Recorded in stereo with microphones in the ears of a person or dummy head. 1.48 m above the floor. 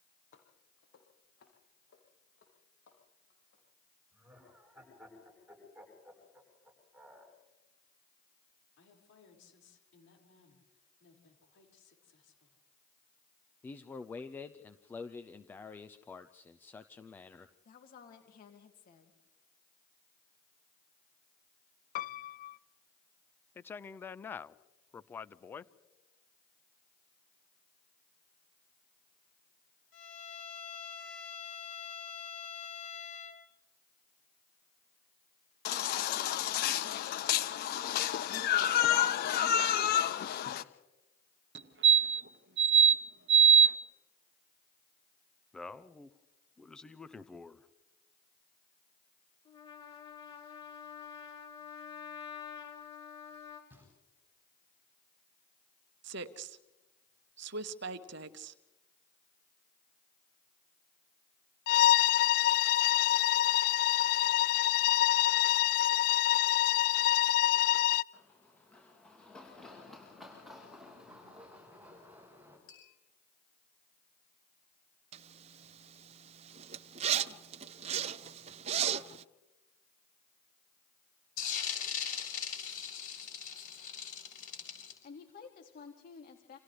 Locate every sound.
0.3 s footsteps: 70° left (ahead or behind), 4 m; by 3.6 s 80° left, 9 m
4.1 s laughter: 5° right (ahead or behind), 9 m
8.8 s a woman speaking: 80° left, 5 m
13.6 s a man speaking: 10° left (ahead or behind), 0.5 m
17.6 s a woman speaking: 55° left (ahead or behind), 2 m
21.9 s a piano: 55° left (ahead or behind), 0.5 m
23.6 s a man speaking: 20° left (ahead or behind), 0.7 m
29.9 s a violin: 75° left (ahead or behind), 4.5 m
35.6 s a baby crying: 55° left (ahead or behind), 1.1 m
41.5 s a fire alarm: 55° right (ahead or behind), 1.0 m
45.5 s a man speaking: 5° left (ahead or behind), 0.8 m
49.5 s a trumpet: 35° left (ahead or behind), 3 m
53.7 s knocking: 10° right (ahead or behind), 9 m
56.0 s a woman speaking: 65° right (ahead or behind), 1.0 m
61.7 s a violin: 60° left (ahead or behind), 0.5 m
68.1 s running footsteps: 15° left (ahead or behind), 7 m; by 72.6 s 15° right (ahead or behind), 7 m
72.7 s tapping: 80° left, 9 m
75.1 s a zipper: 40° right (ahead or behind), 0.6 m
81.4 s frying: 50° left (ahead or behind), 7.5 m
85.0 s a woman speaking: 50° left (ahead or behind), 2 m